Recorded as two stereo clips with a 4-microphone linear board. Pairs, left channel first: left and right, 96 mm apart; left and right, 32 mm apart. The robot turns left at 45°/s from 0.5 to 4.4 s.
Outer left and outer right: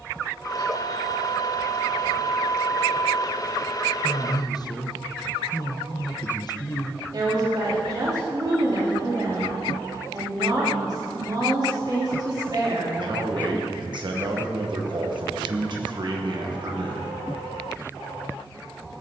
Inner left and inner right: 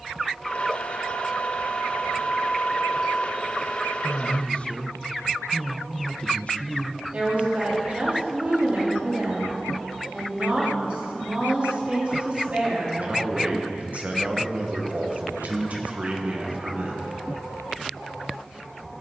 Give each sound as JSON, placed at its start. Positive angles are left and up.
{"t": 4.0, "sound": "a man speaking", "side_deg": 30, "distance_m": 1.0}
{"t": 7.1, "sound": "a woman speaking", "side_deg": -45, "distance_m": 3.5}
{"t": 13.0, "sound": "a man speaking", "side_deg": -50, "distance_m": 1.7}